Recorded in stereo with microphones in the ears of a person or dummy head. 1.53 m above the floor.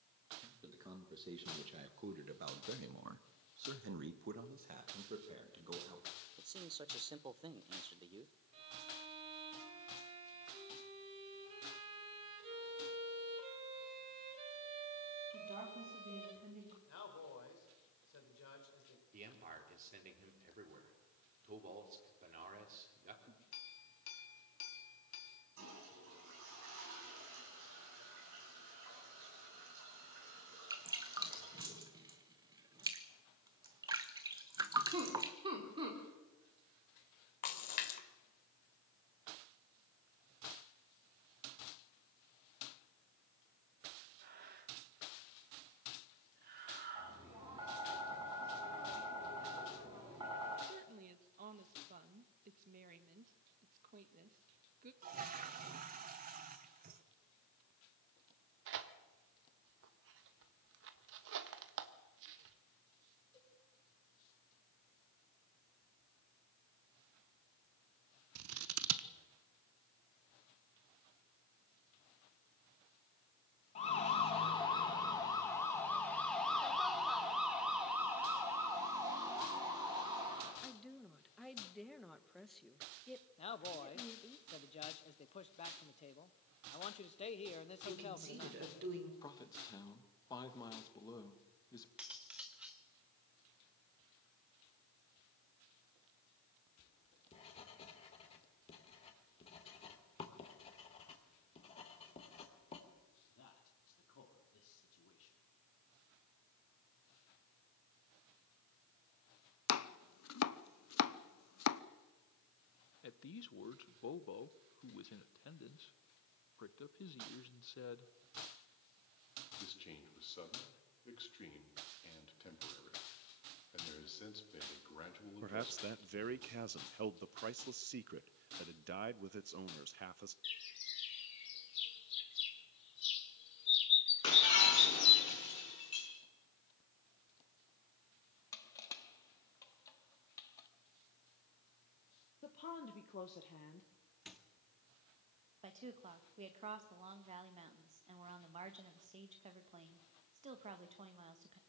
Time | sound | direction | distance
0.4 | a man speaking | 20° right (ahead or behind) | 2.5 m
6.4 | a man speaking | 25° right (ahead or behind) | 0.6 m
8.5 | a violin | 35° right (ahead or behind) | 3.5 m
15.3 | a woman speaking | 40° right (ahead or behind) | 4 m
16.9 | a man speaking | 80° left | 5 m
19.1 | a man speaking | 45° right (ahead or behind) | 3.5 m
23.5 | a clink | 75° left (ahead or behind) | 3 m
25.6 | a toilet flushing | 65° right (ahead or behind) | 10 m
30.7 | dripping | 20° right (ahead or behind) | 1.1 m
34.9 | laughter | 25° right (ahead or behind) | 4.5 m
37.4 | a splash | 45° left (ahead or behind) | 1.9 m
44.2 | breathing | 55° right (ahead or behind) | 1.5 m
47.0 | tapping | 25° right (ahead or behind) | 9 m
50.7 | a woman speaking | 45° right (ahead or behind) | 1.4 m
55.0 | a toilet flushing | 40° right (ahead or behind) | 1.0 m
58.7 | tearing paper | 60° right (ahead or behind) | 1.2 m
63.3 | a cowbell | 25° left (ahead or behind) | 4 m
68.3 | scissors | 75° right (ahead or behind) | 1.1 m
73.8 | a siren | 35° left (ahead or behind) | 3 m
80.6 | a woman speaking | centre (ahead or behind) | 1.3 m
83.4 | a man speaking | 35° left (ahead or behind) | 1.0 m
87.8 | a woman speaking | 60° right (ahead or behind) | 5 m
89.2 | a man speaking | 20° left (ahead or behind) | 1.8 m
92.0 | cutlery clinking | 5° right (ahead or behind) | 1.0 m
96.8 | writing | 30° left (ahead or behind) | 2.5 m
103.3 | a man speaking | 75° left (ahead or behind) | 3 m
109.7 | chopping | 80° left | 0.8 m
113.0 | a man speaking | 70° left (ahead or behind) | 1.0 m
119.6 | a man speaking | 30° left (ahead or behind) | 3 m
125.4 | a man speaking | 50° right (ahead or behind) | 0.5 m
130.4 | a bird | 30° left (ahead or behind) | 2 m
134.2 | breaking glass | 35° left (ahead or behind) | 6.5 m
138.5 | crushing | 15° left (ahead or behind) | 1.3 m
142.4 | a woman speaking | 45° left (ahead or behind) | 1.4 m
144.2 | a squeak | centre (ahead or behind) | 1.7 m
145.6 | a woman speaking | 35° right (ahead or behind) | 1.5 m